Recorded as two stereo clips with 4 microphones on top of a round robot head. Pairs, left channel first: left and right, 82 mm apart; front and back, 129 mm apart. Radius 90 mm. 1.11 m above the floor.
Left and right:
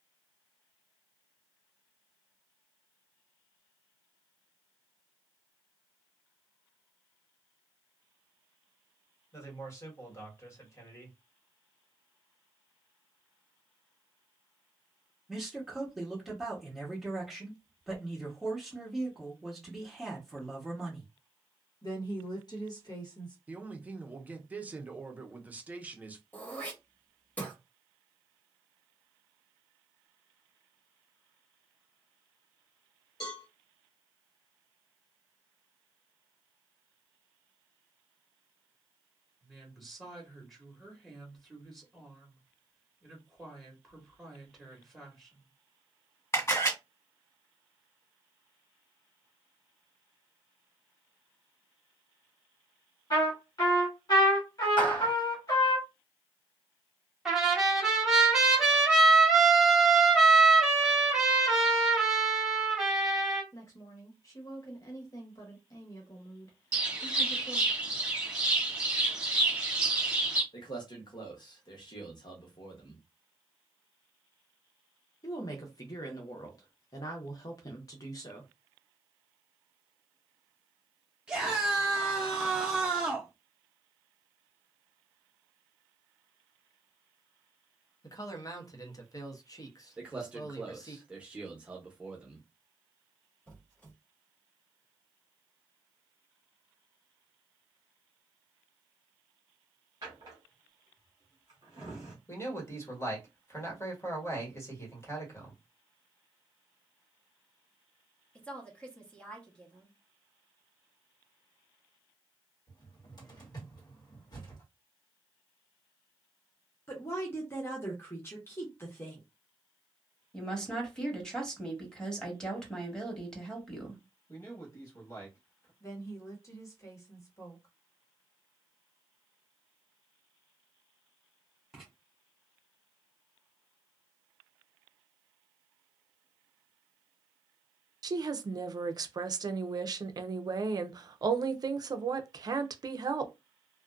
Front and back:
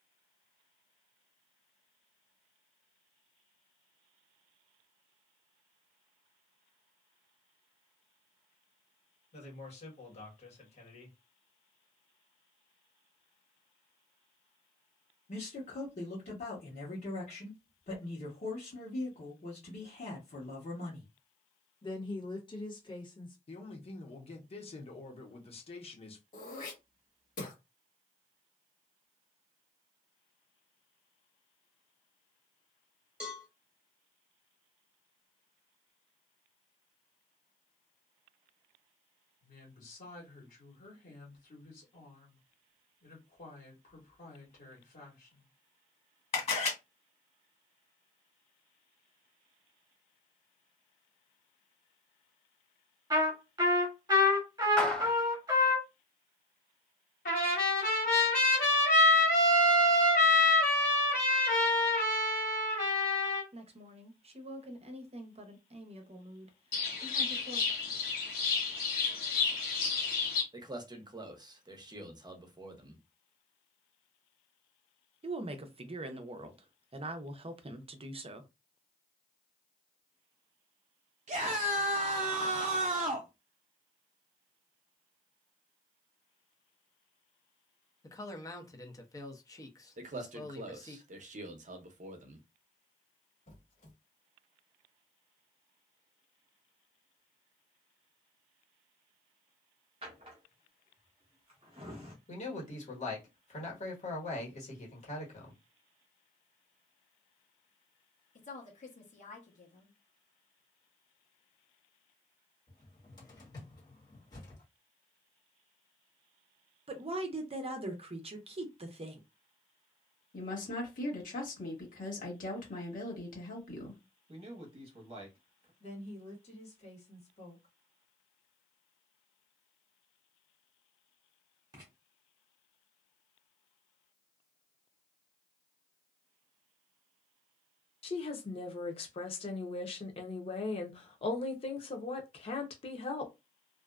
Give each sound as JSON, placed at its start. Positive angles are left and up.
{"t": 9.3, "sound": "a man speaking", "azimuth_deg": 40, "distance_m": 1.4}
{"t": 15.3, "sound": "a man speaking", "azimuth_deg": -5, "distance_m": 1.0}
{"t": 21.8, "sound": "a woman speaking", "azimuth_deg": 55, "distance_m": 1.1}
{"t": 23.5, "sound": "a man speaking", "azimuth_deg": -20, "distance_m": 0.8}
{"t": 26.3, "sound": "throat clearing", "azimuth_deg": 20, "distance_m": 1.4}
{"t": 33.2, "sound": "a cowbell", "azimuth_deg": 100, "distance_m": 1.2}
{"t": 39.4, "sound": "a woman speaking", "azimuth_deg": 0, "distance_m": 1.3}
{"t": 46.3, "sound": "a camera shutter", "azimuth_deg": 35, "distance_m": 1.8}
{"t": 53.1, "sound": "a trumpet", "azimuth_deg": 125, "distance_m": 1.4}
{"t": 54.8, "sound": "a clap", "azimuth_deg": 85, "distance_m": 1.1}
{"t": 57.2, "sound": "a trumpet", "azimuth_deg": -5, "distance_m": 1.5}
{"t": 63.5, "sound": "a woman speaking", "azimuth_deg": 145, "distance_m": 0.7}
{"t": 66.7, "sound": "a bird", "azimuth_deg": -15, "distance_m": 1.4}
{"t": 70.5, "sound": "a man speaking", "azimuth_deg": 125, "distance_m": 0.8}
{"t": 75.2, "sound": "a woman speaking", "azimuth_deg": 140, "distance_m": 0.6}
{"t": 81.3, "sound": "a scream", "azimuth_deg": -165, "distance_m": 0.5}
{"t": 88.0, "sound": "a man speaking", "azimuth_deg": 60, "distance_m": 0.8}
{"t": 90.0, "sound": "a man speaking", "azimuth_deg": -165, "distance_m": 0.6}
{"t": 93.5, "sound": "a squeak", "azimuth_deg": 25, "distance_m": 1.4}
{"t": 100.0, "sound": "a drawer", "azimuth_deg": -135, "distance_m": 0.6}
{"t": 102.3, "sound": "a man speaking", "azimuth_deg": 30, "distance_m": 1.4}
{"t": 108.3, "sound": "a woman speaking", "azimuth_deg": 15, "distance_m": 1.0}
{"t": 112.7, "sound": "a cupboard door", "azimuth_deg": 55, "distance_m": 1.2}
{"t": 116.9, "sound": "a woman speaking", "azimuth_deg": 145, "distance_m": 0.6}
{"t": 120.3, "sound": "a woman speaking", "azimuth_deg": 10, "distance_m": 1.4}
{"t": 124.3, "sound": "a man speaking", "azimuth_deg": 140, "distance_m": 0.9}
{"t": 125.8, "sound": "a woman speaking", "azimuth_deg": 40, "distance_m": 1.5}
{"t": 131.7, "sound": "writing", "azimuth_deg": -175, "distance_m": 1.0}
{"t": 138.0, "sound": "a woman speaking", "azimuth_deg": -50, "distance_m": 0.5}